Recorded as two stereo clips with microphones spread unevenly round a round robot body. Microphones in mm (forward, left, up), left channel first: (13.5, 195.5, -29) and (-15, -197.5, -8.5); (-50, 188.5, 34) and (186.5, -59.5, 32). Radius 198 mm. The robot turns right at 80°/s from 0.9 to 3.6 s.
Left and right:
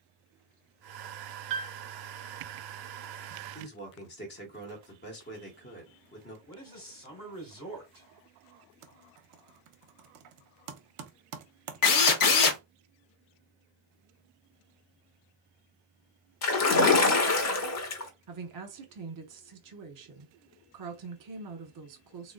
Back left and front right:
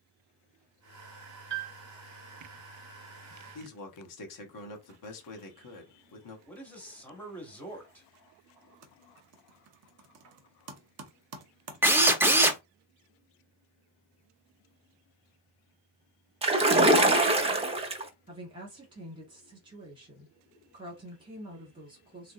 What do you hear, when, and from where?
1.5 s a piano: 80° right, 0.6 m; by 1.8 s 55° right, 0.6 m
3.5 s a man speaking: 140° left, 0.9 m; by 6.4 s 145° left, 0.9 m
6.5 s a man speaking: 50° left, 1.5 m
8.8 s typing on a keyboard: 65° right, 0.5 m
11.8 s a drill: 40° left, 0.6 m
16.4 s a splash: 30° left, 0.6 m
18.3 s a woman speaking: 120° right, 0.9 m